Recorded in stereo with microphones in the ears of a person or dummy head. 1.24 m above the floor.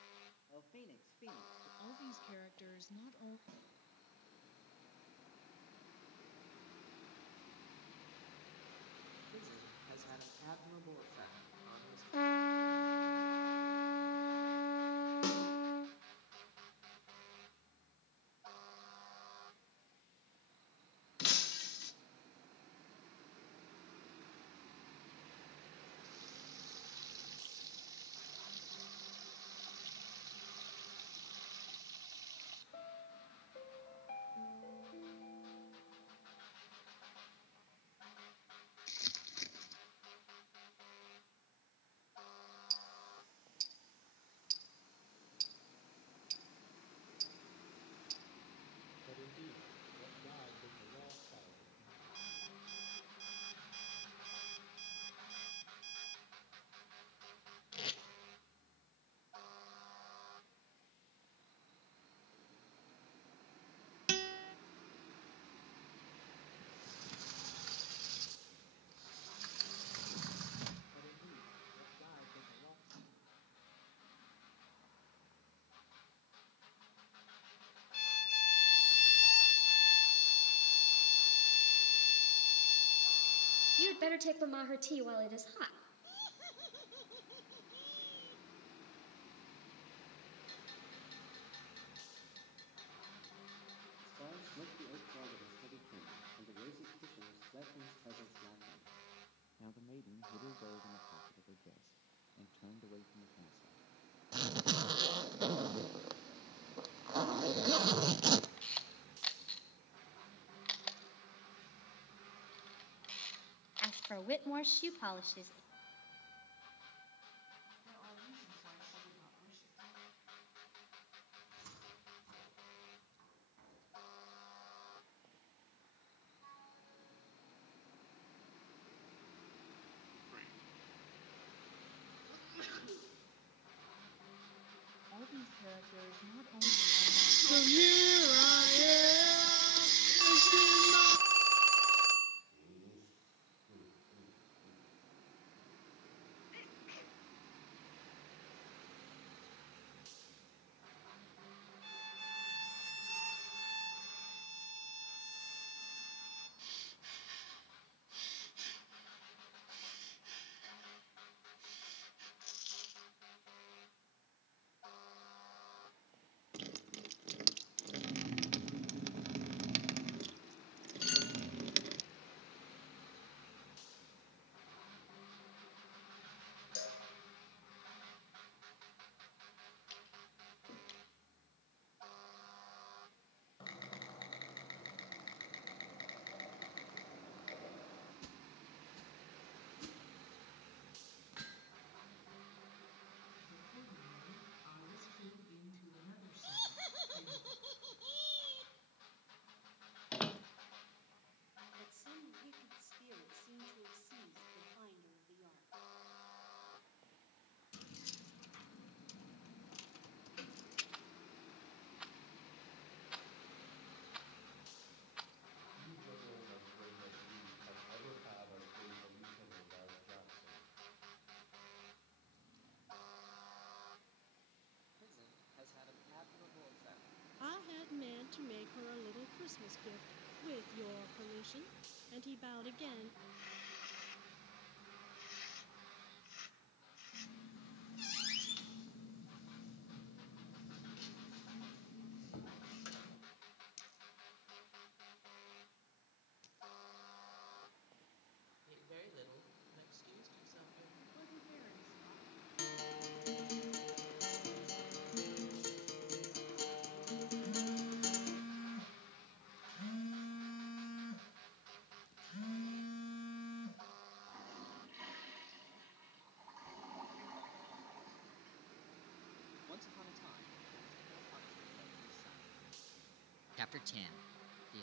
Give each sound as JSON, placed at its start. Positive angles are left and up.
{"t": 0.5, "sound": "a man speaking", "side_deg": 40, "distance_m": 2.5}
{"t": 1.8, "sound": "a woman speaking", "side_deg": 50, "distance_m": 1.2}
{"t": 3.5, "sound": "a snare drum", "side_deg": -45, "distance_m": 10.0}
{"t": 9.3, "sound": "a man speaking", "side_deg": -75, "distance_m": 3.0}
{"t": 12.1, "sound": "a trumpet", "side_deg": 50, "distance_m": 0.8}
{"t": 15.2, "sound": "a snare drum", "side_deg": 70, "distance_m": 5.0}
{"t": 21.2, "sound": "breaking glass", "side_deg": 55, "distance_m": 1.2}
{"t": 26.0, "sound": "a running tap", "side_deg": -20, "distance_m": 1.8}
{"t": 32.7, "sound": "a piano", "side_deg": 40, "distance_m": 1.7}
{"t": 38.9, "sound": "crumpling", "side_deg": 15, "distance_m": 2.5}
{"t": 42.7, "sound": "ticking", "side_deg": -40, "distance_m": 1.3}
{"t": 49.0, "sound": "a man speaking", "side_deg": 30, "distance_m": 4.5}
{"t": 52.1, "sound": "an alarm clock", "side_deg": -65, "distance_m": 1.4}
{"t": 57.7, "sound": "tape being pulled", "side_deg": 25, "distance_m": 2.5}
{"t": 64.1, "sound": "a guitar", "side_deg": -40, "distance_m": 0.7}
{"t": 66.6, "sound": "a sliding door", "side_deg": -70, "distance_m": 1.1}
{"t": 70.9, "sound": "a man speaking", "side_deg": 70, "distance_m": 2.0}
{"t": 72.8, "sound": "a microwave", "side_deg": -85, "distance_m": 1.1}
{"t": 77.9, "sound": "a violin", "side_deg": 35, "distance_m": 0.8}
{"t": 83.8, "sound": "a woman speaking", "side_deg": -50, "distance_m": 3.0}
{"t": 86.0, "sound": "laughter", "side_deg": 15, "distance_m": 1.2}
{"t": 90.5, "sound": "a bell", "side_deg": 25, "distance_m": 3.0}
{"t": 94.0, "sound": "a man speaking", "side_deg": -5, "distance_m": 3.5}
{"t": 99.6, "sound": "a man speaking", "side_deg": 35, "distance_m": 0.8}
{"t": 104.3, "sound": "a zipper", "side_deg": -20, "distance_m": 0.6}
{"t": 108.6, "sound": "a camera shutter", "side_deg": 10, "distance_m": 1.4}
{"t": 113.8, "sound": "a woman speaking", "side_deg": 10, "distance_m": 1.9}
{"t": 115.7, "sound": "a trumpet", "side_deg": 25, "distance_m": 3.5}
{"t": 117.8, "sound": "a woman speaking", "side_deg": -10, "distance_m": 9.5}
{"t": 121.4, "sound": "a cupboard door", "side_deg": -55, "distance_m": 7.5}
{"t": 126.4, "sound": "a flute", "side_deg": -70, "distance_m": 4.0}
{"t": 130.3, "sound": "a man speaking", "side_deg": -15, "distance_m": 2.5}
{"t": 132.3, "sound": "a sneeze", "side_deg": -85, "distance_m": 4.0}
{"t": 135.1, "sound": "a woman speaking", "side_deg": -10, "distance_m": 2.0}
{"t": 136.6, "sound": "singing", "side_deg": -45, "distance_m": 0.6}
{"t": 140.2, "sound": "a phone ringing", "side_deg": -15, "distance_m": 0.6}
{"t": 142.5, "sound": "laughter", "side_deg": -55, "distance_m": 7.0}
{"t": 146.5, "sound": "a sneeze", "side_deg": 55, "distance_m": 1.9}
{"t": 151.8, "sound": "a violin", "side_deg": -30, "distance_m": 1.5}
{"t": 156.6, "sound": "breathing", "side_deg": -70, "distance_m": 1.8}
{"t": 162.4, "sound": "a dropped coin", "side_deg": 60, "distance_m": 1.0}
{"t": 166.5, "sound": "dripping", "side_deg": -35, "distance_m": 1.2}
{"t": 171.0, "sound": "a clink", "side_deg": 85, "distance_m": 8.0}
{"t": 176.8, "sound": "a cowbell", "side_deg": 75, "distance_m": 4.5}
{"t": 179.9, "sound": "tapping", "side_deg": 60, "distance_m": 5.5}
{"t": 183.6, "sound": "typing on a keyboard", "side_deg": 25, "distance_m": 4.0}
{"t": 188.2, "sound": "a whoosh", "side_deg": -80, "distance_m": 2.0}
{"t": 191.4, "sound": "hammering", "side_deg": -5, "distance_m": 4.0}
{"t": 193.5, "sound": "a woman speaking", "side_deg": 55, "distance_m": 9.5}
{"t": 196.4, "sound": "laughter", "side_deg": -10, "distance_m": 2.5}
{"t": 200.1, "sound": "a door slam", "side_deg": 5, "distance_m": 0.6}
{"t": 201.8, "sound": "a woman speaking", "side_deg": -40, "distance_m": 3.5}
{"t": 207.7, "sound": "keys jangling", "side_deg": 85, "distance_m": 1.5}
{"t": 210.9, "sound": "a rattle", "side_deg": -5, "distance_m": 1.4}
{"t": 215.8, "sound": "a man speaking", "side_deg": -40, "distance_m": 7.5}
{"t": 222.2, "sound": "a drawer", "side_deg": -20, "distance_m": 8.5}
{"t": 225.0, "sound": "a man speaking", "side_deg": -25, "distance_m": 3.0}
{"t": 227.4, "sound": "a woman speaking", "side_deg": -25, "distance_m": 0.6}
{"t": 233.2, "sound": "tearing paper", "side_deg": 50, "distance_m": 2.5}
{"t": 237.1, "sound": "a squeak", "side_deg": 65, "distance_m": 4.0}
{"t": 243.8, "sound": "a finger snap", "side_deg": 75, "distance_m": 5.5}
{"t": 248.7, "sound": "a woman speaking", "side_deg": -75, "distance_m": 5.0}
{"t": 251.0, "sound": "a woman speaking", "side_deg": 60, "distance_m": 2.5}
{"t": 252.6, "sound": "a guitar", "side_deg": 50, "distance_m": 0.5}
{"t": 257.4, "sound": "a phone buzzing", "side_deg": 40, "distance_m": 3.5}
{"t": 264.2, "sound": "a toilet flushing", "side_deg": -10, "distance_m": 5.0}
{"t": 269.6, "sound": "a man speaking", "side_deg": -15, "distance_m": 2.5}
{"t": 273.6, "sound": "a man speaking", "side_deg": -65, "distance_m": 0.5}